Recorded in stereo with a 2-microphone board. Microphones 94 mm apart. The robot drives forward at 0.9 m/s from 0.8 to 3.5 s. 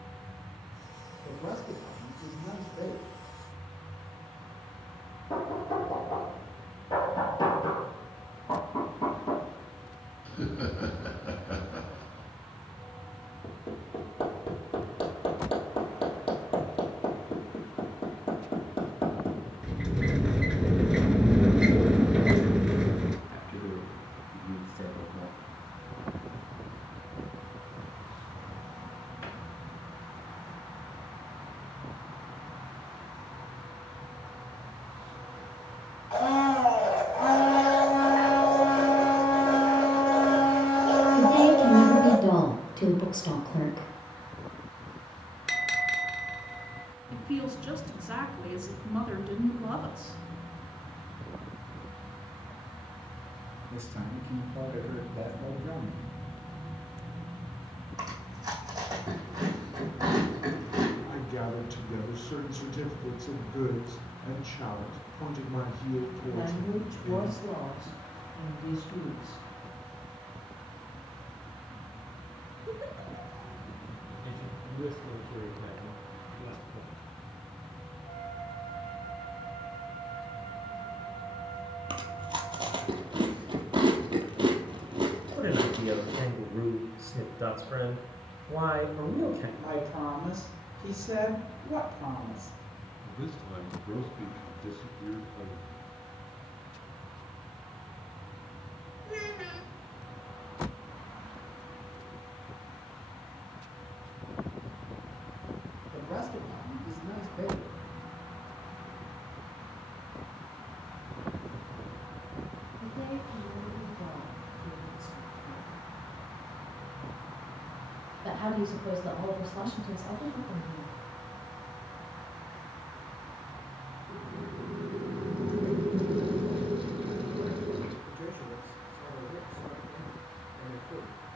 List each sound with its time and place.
1.2 s a man speaking: 35° left (ahead or behind), 3 m; by 3.0 s 50° left (ahead or behind), 2 m
5.3 s knocking: 55° left (ahead or behind), 1.7 m
10.2 s laughter: 15° left (ahead or behind), 1.3 m
13.4 s hammering: 70° left (ahead or behind), 3 m
19.6 s a sliding door: 10° right (ahead or behind), 0.5 m
23.3 s a man speaking: 25° left (ahead or behind), 1.9 m
29.2 s a cupboard door: 30° left (ahead or behind), 1.6 m
36.1 s a blender: 80° left, 3.5 m
41.2 s a woman speaking: 50° left (ahead or behind), 2 m
45.5 s a bell: centre (ahead or behind), 0.6 m
47.1 s a woman speaking: 10° right (ahead or behind), 1.4 m
53.7 s a man speaking: 30° right (ahead or behind), 2 m
58.0 s chewing: 40° right (ahead or behind), 3.5 m
61.0 s a man speaking: 45° left (ahead or behind), 1.6 m
66.3 s a woman speaking: 35° left (ahead or behind), 3 m
72.7 s a giggle: 40° right (ahead or behind), 0.9 m
74.2 s a man speaking: 45° right (ahead or behind), 2 m
78.0 s a flute: 75° left (ahead or behind), 3.5 m
81.9 s chewing: 60° right (ahead or behind), 0.8 m
85.4 s a man speaking: 35° right (ahead or behind), 1.2 m
89.6 s a woman speaking: 40° right (ahead or behind), 2 m
93.0 s a man speaking: 10° left (ahead or behind), 1.5 m
99.0 s a child speaking: 10° right (ahead or behind), 1.0 m
105.9 s a man speaking: 5° right (ahead or behind), 3 m
112.8 s a woman speaking: 40° left (ahead or behind), 2 m
118.2 s a woman speaking: 50° right (ahead or behind), 2.5 m
124.1 s boiling: 75° right (ahead or behind), 1.3 m
128.1 s a man speaking: 25° right (ahead or behind), 1.3 m